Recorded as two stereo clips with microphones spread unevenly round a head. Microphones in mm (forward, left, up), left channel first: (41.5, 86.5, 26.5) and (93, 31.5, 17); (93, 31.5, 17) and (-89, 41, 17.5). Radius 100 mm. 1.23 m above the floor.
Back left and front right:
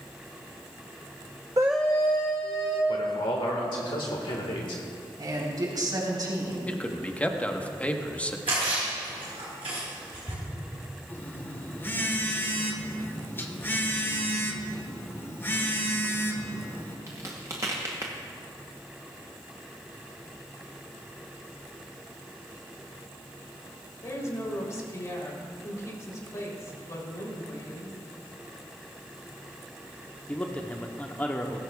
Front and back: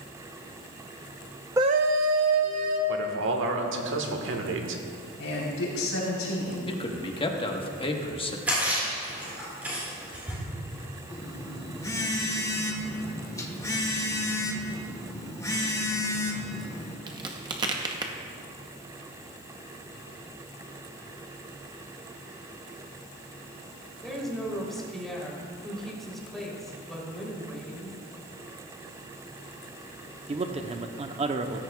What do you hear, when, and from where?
1.6 s a scream: 105° right, 0.6 m; by 2.8 s 175° left, 2.0 m
2.9 s a man speaking: 170° left, 1.5 m
5.2 s a man speaking: 20° right, 4 m
6.7 s a man speaking: 60° left, 1.2 m
8.5 s a splash: 100° right, 3.5 m
11.1 s a phone buzzing: 70° left, 1.3 m
17.1 s a crack: 120° right, 0.7 m
24.0 s a woman speaking: 85° left, 3.5 m
30.3 s a man speaking: 155° right, 0.6 m